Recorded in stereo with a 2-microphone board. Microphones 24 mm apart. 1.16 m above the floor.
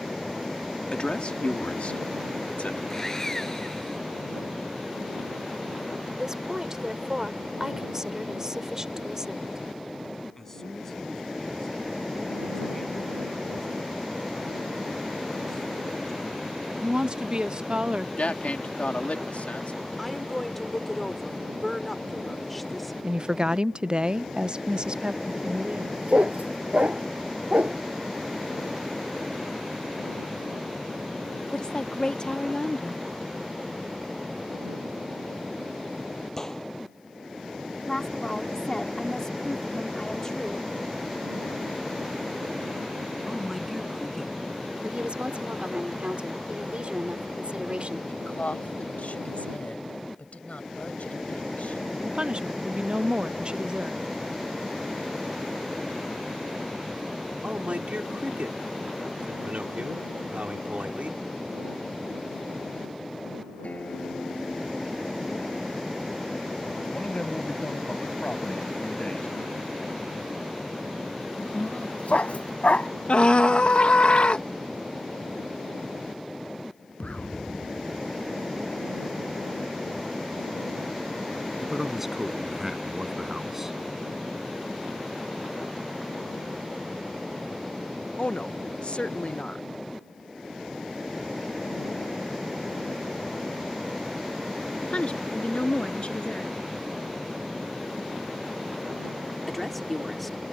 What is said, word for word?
Address yours. That's it. This point, therefore, I considered as sufficiently settled. As soon as he was He wants to be a scholar. Jack ain't got a lick of sense. I am going to look it over, burn up the rubbish this... And you forgot him today? Asked Missus Pepper. What is that great tower yonder? Last of all, he said, I must prove to him I am true. Oh, my dear Cricket. When he was once more on my encounter, he had leisure enough for consideration. Cloth shook his head, but did not budge an inch. The punishment would be no more than she deserved. Oh, my dear Cricket, said Pinocchio, bowing politely. One of them will become public property in a day. He put on his coat and hat and left the house. Oh no, certainly not. Punishment would be no more than she deserved. Address humorist.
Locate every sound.
0.9 s a woman speaking: 50° left (ahead or behind); by 2.8 s 85° left
2.9 s sawing: 25° left (ahead or behind)
6.2 s a woman speaking: 20° right (ahead or behind)
10.3 s a man speaking: 25° left (ahead or behind)
16.8 s a woman speaking: 45° right (ahead or behind)
18.2 s a man speaking: 70° left (ahead or behind)
20.0 s a woman speaking: 10° left (ahead or behind)
23.0 s a woman speaking: 35° right (ahead or behind)
25.3 s a dog barking: 70° right (ahead or behind)
31.5 s a woman speaking: 30° left (ahead or behind)
36.4 s a gunshot: 25° left (ahead or behind)
37.9 s a woman speaking: 25° left (ahead or behind)
43.3 s a man speaking: centre (ahead or behind)
44.8 s a woman speaking: 50° right (ahead or behind)
48.1 s a woman speaking: 90° left
52.0 s a woman speaking: 40° right (ahead or behind)
57.4 s a man speaking: 80° right
63.6 s a guitar: 65° left (ahead or behind)
66.9 s a man speaking: 55° left (ahead or behind)
71.4 s a dog barking: 70° left (ahead or behind)
73.1 s a scream: 65° left (ahead or behind)
77.0 s an explosion: 75° left (ahead or behind)
81.6 s a man speaking: 20° right (ahead or behind)
88.2 s a woman speaking: 45° left (ahead or behind)
94.8 s a woman speaking: 55° left (ahead or behind)
99.5 s a woman speaking: 10° left (ahead or behind)